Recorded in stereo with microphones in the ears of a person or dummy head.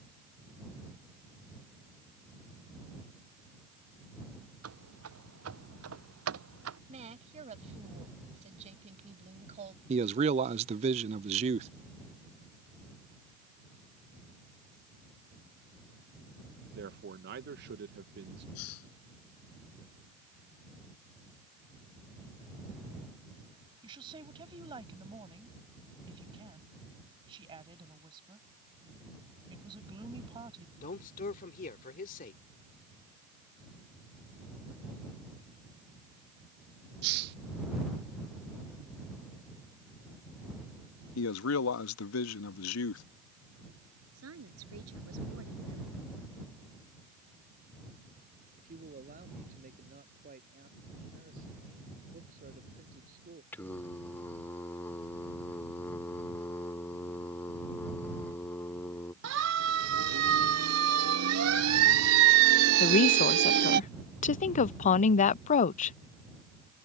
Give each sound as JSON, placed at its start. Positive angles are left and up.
{"t": 4.6, "sound": "running footsteps", "side_deg": -85}
{"t": 6.9, "sound": "a woman speaking", "side_deg": -35}
{"t": 9.9, "sound": "a man speaking", "side_deg": -35}
{"t": 16.8, "sound": "a man speaking", "side_deg": -55}
{"t": 18.6, "sound": "a hiss", "side_deg": 85}
{"t": 23.8, "sound": "a woman speaking", "side_deg": -25}
{"t": 30.8, "sound": "a man speaking", "side_deg": 45}
{"t": 37.0, "sound": "a hiss", "side_deg": -55}
{"t": 41.1, "sound": "a man speaking", "side_deg": 80}
{"t": 44.1, "sound": "a woman speaking", "side_deg": -90}
{"t": 48.6, "sound": "a man speaking", "side_deg": -45}
{"t": 53.5, "sound": "singing", "side_deg": 15}
{"t": 59.2, "sound": "a siren", "side_deg": -70}
{"t": 62.8, "sound": "a woman speaking", "side_deg": 40}